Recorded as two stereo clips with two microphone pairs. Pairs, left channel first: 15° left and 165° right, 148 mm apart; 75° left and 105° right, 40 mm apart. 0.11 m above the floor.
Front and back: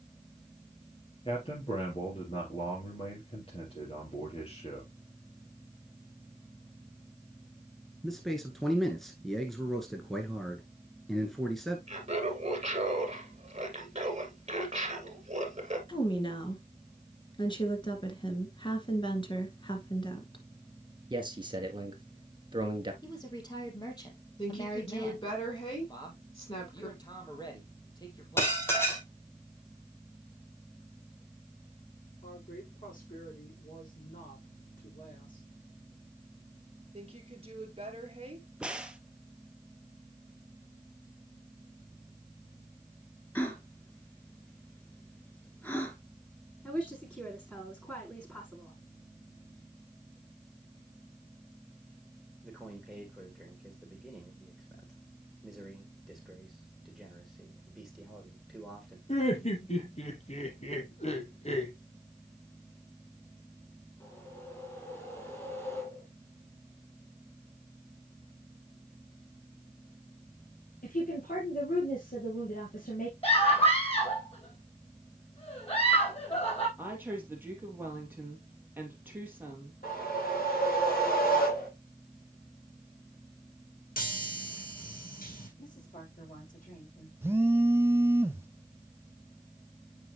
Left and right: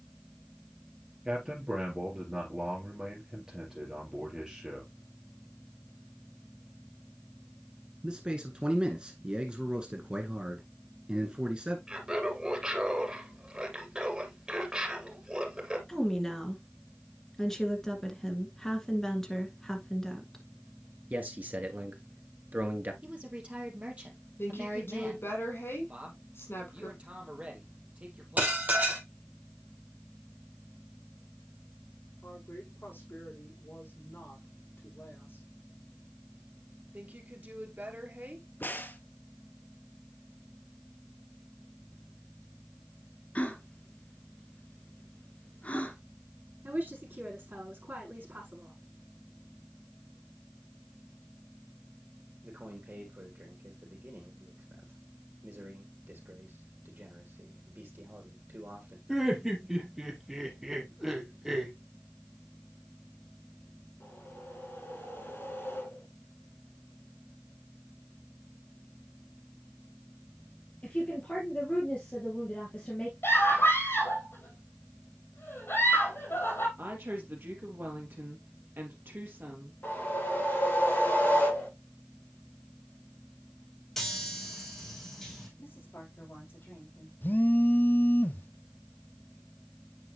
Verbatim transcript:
Captain Bramble did not long remain contented on board his ship. In the space of twenty minutes, the eggs were roasted quite hard, and in forty-seven... You better watch out. I can go and get you one... Tell me now. And she looked up at him, half inventor, half in doubt. Yes, he said at length, throwing down... He was a retired merchant. Think you could do it better, hey? Bob, snapped you and Tom are ready. Take your place. Our great prosperity was not to last. Think you could do it better, hey? I wish to secure this fellow as quietly as possible. The coin paid for the drink is the beginning of the expense. Misery, disgrace, degeneracy, bestiality, too often. If you can pardon the rudeness, said the wounded officer, make... I chose the Duke of Wellington and two sons. Missus Barker wants a drink and...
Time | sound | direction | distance
1.2 | a man speaking | 30° right | 2.5 m
8.0 | a man speaking | 75° right | 1.4 m
11.9 | laughter | 150° right | 2 m
15.9 | a woman speaking | straight ahead | 1.8 m
21.1 | a man speaking | 120° right | 1.5 m
23.0 | a woman speaking | 50° right | 3 m
24.4 | a woman speaking | 65° left | 5 m
25.9 | a man speaking | 50° right | 3 m
28.4 | dishes clattering | 60° right | 2.5 m
32.2 | a woman speaking | 45° left | 6.5 m
36.9 | a woman speaking | 125° right | 2.5 m
38.6 | a crack | 115° left | 0.7 m
43.4 | a gasp | 85° left | 1.6 m
46.6 | a woman speaking | 75° right | 4.5 m
52.4 | a man speaking | 75° right | 4 m
59.1 | laughter | 25° right | 2.5 m
64.0 | a whoosh | 85° left | 2.5 m
70.8 | a woman speaking | 20° left | 2.5 m
73.2 | a scream | 65° left | 4 m
76.8 | a woman speaking | 90° right | 3 m
79.8 | a whoosh | 35° left | 5.5 m
84.0 | a chime | 5° right | 3.5 m
85.6 | a woman speaking | 45° left | 5 m
87.2 | a phone buzzing | 120° left | 0.7 m